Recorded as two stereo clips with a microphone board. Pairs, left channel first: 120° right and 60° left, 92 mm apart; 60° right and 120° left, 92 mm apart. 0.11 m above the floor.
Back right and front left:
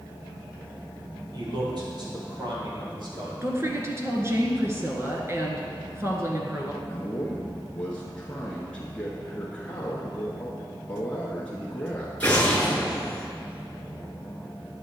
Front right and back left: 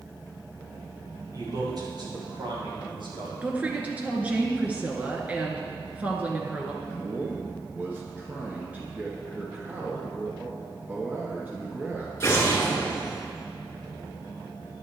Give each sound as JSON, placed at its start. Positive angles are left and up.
{"t": 1.3, "sound": "a man speaking", "azimuth_deg": 80, "distance_m": 3.0}
{"t": 3.4, "sound": "a woman speaking", "azimuth_deg": 65, "distance_m": 1.4}
{"t": 6.8, "sound": "a man speaking", "azimuth_deg": 175, "distance_m": 1.4}
{"t": 12.2, "sound": "an explosion", "azimuth_deg": -60, "distance_m": 1.4}